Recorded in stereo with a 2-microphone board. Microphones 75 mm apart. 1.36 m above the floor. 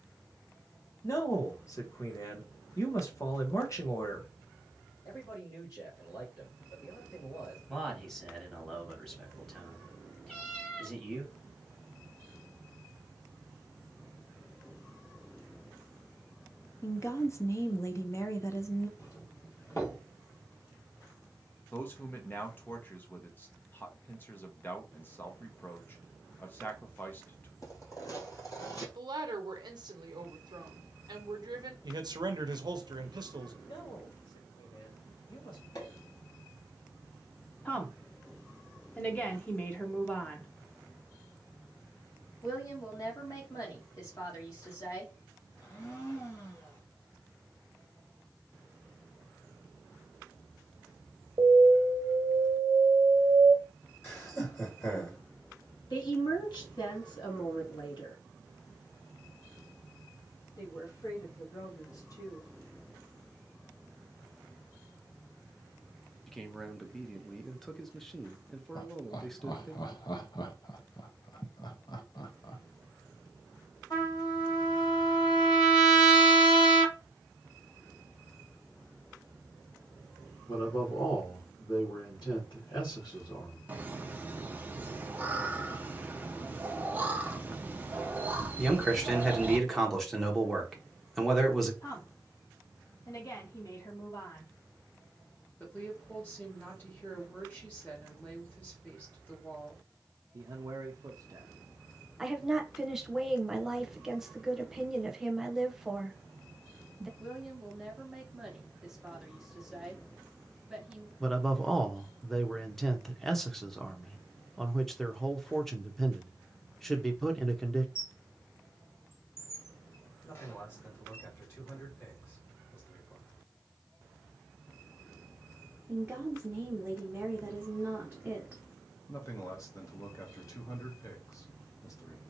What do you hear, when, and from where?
1.0 s a man speaking: 40° left (ahead or behind), 1.1 m
5.0 s a man speaking: 55° left (ahead or behind), 2.5 m
7.7 s a man speaking: 5° left (ahead or behind), 1.7 m
10.3 s a cat meowing: 15° left (ahead or behind), 1.5 m
16.8 s a woman speaking: 40° left (ahead or behind), 0.6 m
19.0 s a doorbell: 40° left (ahead or behind), 1.3 m
21.7 s a man speaking: 25° left (ahead or behind), 0.9 m
27.6 s footsteps: 45° left (ahead or behind), 1.9 m; by 28.9 s 50° left (ahead or behind), 2 m
28.9 s a woman speaking: 65° right (ahead or behind), 1.0 m
31.8 s a man speaking: 65° right (ahead or behind), 0.7 m
33.6 s a man speaking: 70° left (ahead or behind), 1.4 m
35.8 s a pop: 55° left (ahead or behind), 2 m
37.6 s a woman speaking: 20° left (ahead or behind), 0.7 m
42.4 s a woman speaking: 55° left (ahead or behind), 2 m
45.5 s a blender: 40° left (ahead or behind), 1.7 m
51.4 s an alarm: 45° right (ahead or behind), 1.0 m
54.0 s laughter: 30° left (ahead or behind), 2 m
55.9 s a woman speaking: 75° left (ahead or behind), 2 m
60.6 s a woman speaking: 50° left (ahead or behind), 2.0 m
66.3 s a man speaking: 5° left (ahead or behind), 0.8 m
68.8 s laughter: 65° left (ahead or behind), 0.7 m
73.9 s a trumpet: 65° left (ahead or behind), 2.5 m
80.5 s a man speaking: 75° left (ahead or behind), 1.8 m
83.7 s laughter: 25° right (ahead or behind), 0.7 m
88.6 s a man speaking: centre (ahead or behind), 1.1 m
91.8 s a woman speaking: 45° left (ahead or behind), 1.1 m
95.6 s a woman speaking: 20° left (ahead or behind), 2.0 m
100.3 s a man speaking: 50° right (ahead or behind), 0.6 m
102.2 s a woman speaking: 5° right (ahead or behind), 0.8 m
107.2 s a woman speaking: 5° right (ahead or behind), 1.4 m
111.2 s a man speaking: 5° left (ahead or behind), 0.7 m
118.0 s a squeak: 35° left (ahead or behind), 1.0 m
120.2 s a man speaking: 30° left (ahead or behind), 2.5 m
125.9 s a woman speaking: 20° right (ahead or behind), 0.9 m
129.1 s a man speaking: 45° left (ahead or behind), 0.8 m